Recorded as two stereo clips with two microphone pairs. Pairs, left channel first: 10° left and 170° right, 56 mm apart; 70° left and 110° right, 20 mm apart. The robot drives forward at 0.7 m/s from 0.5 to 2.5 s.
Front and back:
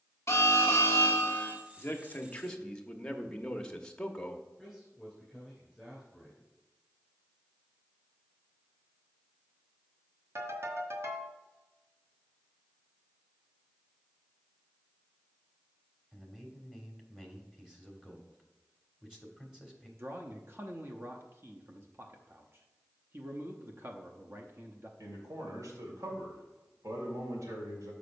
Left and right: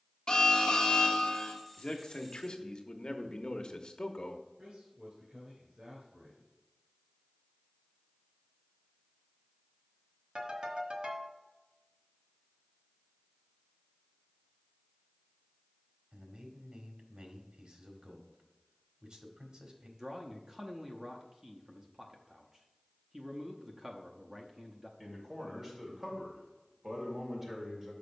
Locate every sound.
0.3 s an alarm: 30° left, 1.5 m; by 1.6 s 60° left, 1.0 m
1.8 s a man speaking: 50° left, 1.1 m; by 4.4 s 85° left, 0.9 m
4.6 s a man speaking: 85° right, 2.5 m
10.3 s a ringtone: 130° right, 1.5 m
16.1 s a man speaking: 95° right, 1.6 m
20.0 s a man speaking: 160° right, 0.7 m
25.0 s a man speaking: 175° right, 2.5 m